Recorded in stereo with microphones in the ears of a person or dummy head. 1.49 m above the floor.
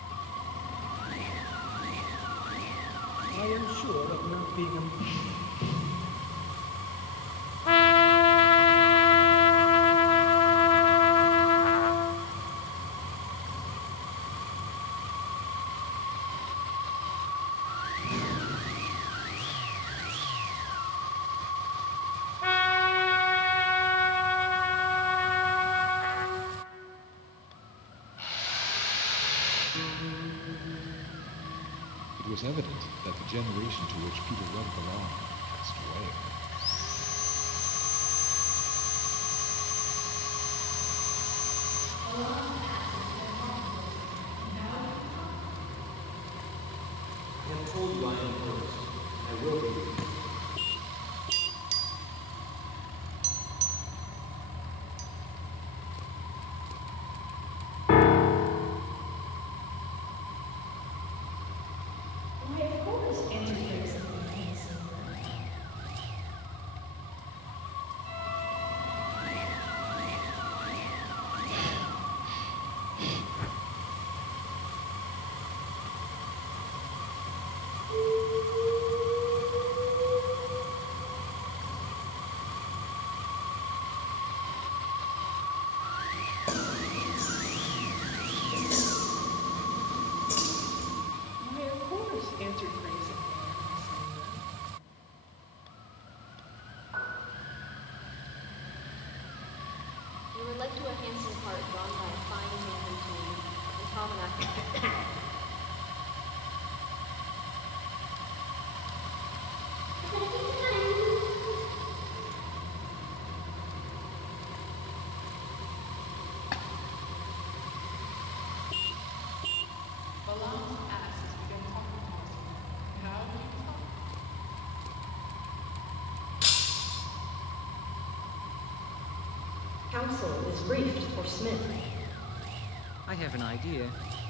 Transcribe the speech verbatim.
I am sure of not being a It was evident that the generation to which Peter Rudd belonged had passed away. A long passage been possible. Now you come. I have told you I am hers. I will be with you. Answered Grace and Anne the same way. You were led to a handsome cart drawn by a fine tandem team, and Tom and I followed. Balaam's ass has begun talking to us again. Now you come. Council is briefed for Smith. I have an idea.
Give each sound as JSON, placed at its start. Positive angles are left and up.
{"t": 3.3, "sound": "a man speaking", "side_deg": 45, "distance_m": 1.8}
{"t": 5.0, "sound": "footsteps", "side_deg": 35, "distance_m": 8.0}
{"t": 7.7, "sound": "a trumpet", "side_deg": 30, "distance_m": 0.7}
{"t": 18.0, "sound": "an explosion", "side_deg": -65, "distance_m": 7.5}
{"t": 22.4, "sound": "a trumpet", "side_deg": 10, "distance_m": 2.0}
{"t": 28.2, "sound": "a drill", "side_deg": 15, "distance_m": 8.5}
{"t": 29.7, "sound": "a guitar", "side_deg": -70, "distance_m": 4.0}
{"t": 32.2, "sound": "a man speaking", "side_deg": -40, "distance_m": 0.8}
{"t": 36.5, "sound": "sawing", "side_deg": 55, "distance_m": 1.0}
{"t": 42.0, "sound": "a woman speaking", "side_deg": -40, "distance_m": 8.0}
{"t": 47.4, "sound": "a man speaking", "side_deg": -15, "distance_m": 3.5}
{"t": 50.0, "sound": "a thud", "side_deg": 5, "distance_m": 0.9}
{"t": 51.3, "sound": "tapping", "side_deg": -60, "distance_m": 1.8}
{"t": 57.9, "sound": "a piano", "side_deg": 30, "distance_m": 0.5}
{"t": 62.4, "sound": "a woman speaking", "side_deg": -40, "distance_m": 8.0}
{"t": 68.0, "sound": "a flute", "side_deg": -40, "distance_m": 8.0}
{"t": 71.5, "sound": "breathing", "side_deg": -40, "distance_m": 1.1}
{"t": 73.3, "sound": "a whoosh", "side_deg": 5, "distance_m": 0.6}
{"t": 77.9, "sound": "an alarm", "side_deg": -70, "distance_m": 7.0}
{"t": 86.5, "sound": "keys jangling", "side_deg": 10, "distance_m": 5.0}
{"t": 91.4, "sound": "a woman speaking", "side_deg": 0, "distance_m": 4.0}
{"t": 96.9, "sound": "a piano", "side_deg": -25, "distance_m": 7.0}
{"t": 100.3, "sound": "a woman speaking", "side_deg": -10, "distance_m": 4.0}
{"t": 104.4, "sound": "a cough", "side_deg": 45, "distance_m": 3.0}
{"t": 110.0, "sound": "singing", "side_deg": -45, "distance_m": 5.5}
{"t": 116.5, "sound": "a splash", "side_deg": 45, "distance_m": 1.7}
{"t": 120.2, "sound": "a woman speaking", "side_deg": 70, "distance_m": 5.5}
{"t": 126.4, "sound": "breaking glass", "side_deg": 35, "distance_m": 1.0}
{"t": 129.9, "sound": "a woman speaking", "side_deg": -5, "distance_m": 5.0}
{"t": 133.1, "sound": "a man speaking", "side_deg": 55, "distance_m": 0.6}